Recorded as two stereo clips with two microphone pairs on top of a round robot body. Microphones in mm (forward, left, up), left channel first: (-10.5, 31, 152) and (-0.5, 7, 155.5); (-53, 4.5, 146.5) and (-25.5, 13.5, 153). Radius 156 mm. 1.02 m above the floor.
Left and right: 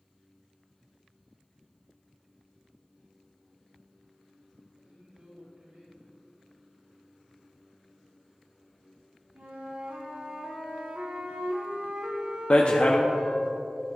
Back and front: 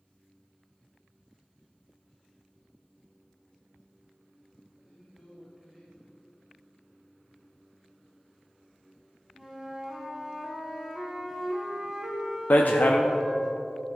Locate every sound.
4.8 s a man speaking: 65° right, 3.5 m
9.3 s a flute: 65° right, 1.8 m
12.5 s hammering: 160° left, 0.6 m